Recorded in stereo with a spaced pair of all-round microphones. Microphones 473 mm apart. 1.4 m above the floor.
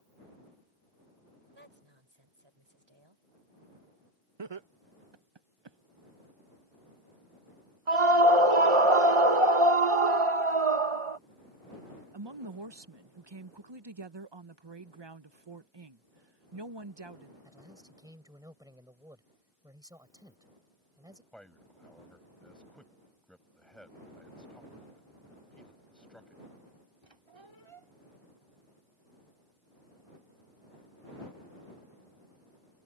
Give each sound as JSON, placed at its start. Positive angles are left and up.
{"t": 1.6, "sound": "a woman speaking", "side_deg": -65}
{"t": 4.4, "sound": "laughter", "side_deg": -60}
{"t": 7.9, "sound": "a scream", "side_deg": -80}
{"t": 12.1, "sound": "a woman speaking", "side_deg": -55}
{"t": 17.4, "sound": "a man speaking", "side_deg": -5}
{"t": 21.3, "sound": "a man speaking", "side_deg": 0}
{"t": 27.0, "sound": "a squeak", "side_deg": -65}